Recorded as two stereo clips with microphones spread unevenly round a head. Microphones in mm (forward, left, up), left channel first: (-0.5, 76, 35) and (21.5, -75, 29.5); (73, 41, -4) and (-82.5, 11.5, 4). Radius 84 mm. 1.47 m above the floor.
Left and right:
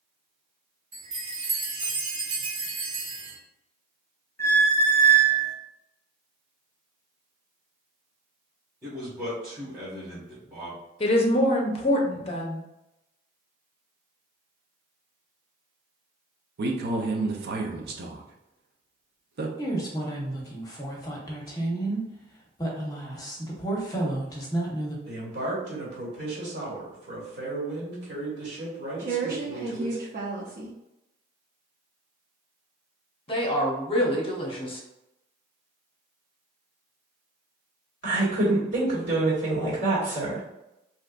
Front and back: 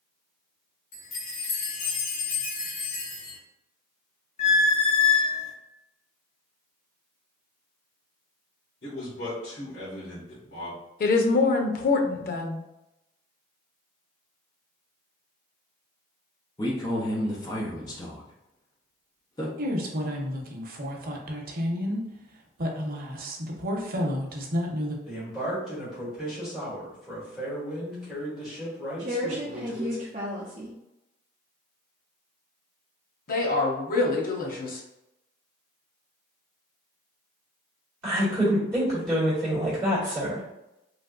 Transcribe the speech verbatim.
It was but too evident that Bob It is more important than. We call him the fireman's dog. The Here's what I'm looking for, thought D'Artagnan. But alas, the poor fellow does not know the. They embarked in a propitious hour, for a fair wind carried the ship right Cherishing a huge its... fallacy. They are really delicious. I couldn't think of doing a thing like that, sir.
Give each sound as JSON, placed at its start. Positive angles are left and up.
{"t": 0.9, "sound": "a chime", "azimuth_deg": -30, "distance_m": 0.8}
{"t": 4.4, "sound": "a squeak", "azimuth_deg": 35, "distance_m": 0.5}
{"t": 8.8, "sound": "a man speaking", "azimuth_deg": -10, "distance_m": 1.4}
{"t": 11.0, "sound": "a woman speaking", "azimuth_deg": 45, "distance_m": 0.6}
{"t": 16.6, "sound": "a man speaking", "azimuth_deg": -60, "distance_m": 0.7}
{"t": 19.6, "sound": "a woman speaking", "azimuth_deg": 165, "distance_m": 0.8}
{"t": 25.1, "sound": "a man speaking", "azimuth_deg": -80, "distance_m": 1.8}
{"t": 29.0, "sound": "a woman speaking", "azimuth_deg": -110, "distance_m": 0.7}
{"t": 33.3, "sound": "a woman speaking", "azimuth_deg": 40, "distance_m": 1.0}
{"t": 38.0, "sound": "a woman speaking", "azimuth_deg": -80, "distance_m": 1.7}